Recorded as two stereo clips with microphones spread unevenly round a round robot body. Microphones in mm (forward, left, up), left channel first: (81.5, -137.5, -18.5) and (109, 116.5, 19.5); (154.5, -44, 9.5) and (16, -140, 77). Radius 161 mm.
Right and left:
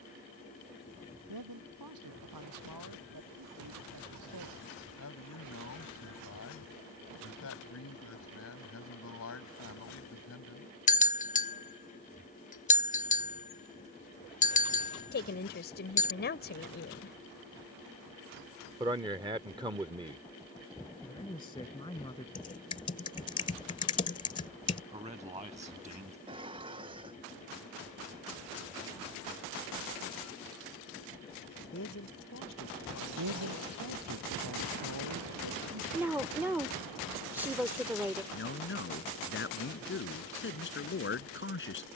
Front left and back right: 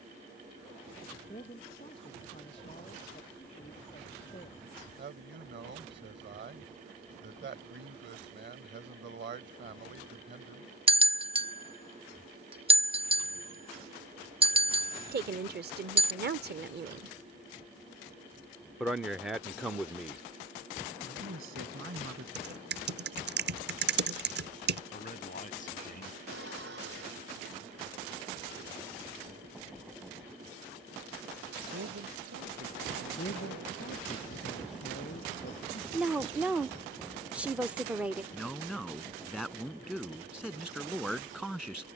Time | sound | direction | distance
1.3 | a man speaking | 105° left | ?
5.0 | a man speaking | 125° right | ?
10.9 | a bell | 75° right | ?
15.1 | a woman speaking | 120° right | ?
18.8 | a man speaking | 15° left | ?
21.0 | a man speaking | 175° right | ?
22.4 | typing on a keyboard | 150° right | ?
24.9 | a man speaking | 15° left | ?
26.3 | dishes clattering | 160° left | ?
31.7 | a man speaking | 150° right | ?
33.2 | a man speaking | 85° left | ?
35.9 | a woman speaking | 10° right | ?
38.3 | a man speaking | 55° right | ?